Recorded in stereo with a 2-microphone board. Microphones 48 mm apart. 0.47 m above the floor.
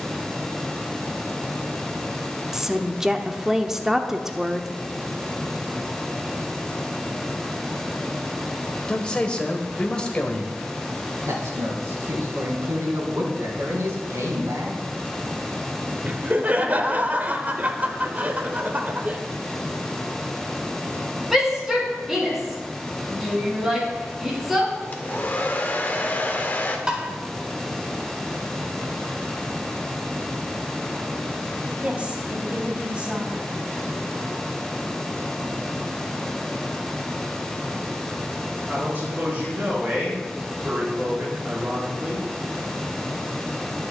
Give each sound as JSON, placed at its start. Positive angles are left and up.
{"t": 2.5, "sound": "a woman speaking", "side_deg": -10, "distance_m": 0.8}
{"t": 8.9, "sound": "a man speaking", "side_deg": 20, "distance_m": 1.6}
{"t": 11.3, "sound": "a man speaking", "side_deg": -75, "distance_m": 4.0}
{"t": 16.0, "sound": "laughter", "side_deg": -35, "distance_m": 1.3}
{"t": 21.3, "sound": "a shout", "side_deg": -5, "distance_m": 6.0}
{"t": 24.9, "sound": "a hair dryer", "side_deg": 35, "distance_m": 1.3}
{"t": 26.9, "sound": "tapping", "side_deg": -20, "distance_m": 1.9}
{"t": 31.8, "sound": "a woman speaking", "side_deg": -25, "distance_m": 3.5}
{"t": 38.7, "sound": "a man speaking", "side_deg": -30, "distance_m": 6.5}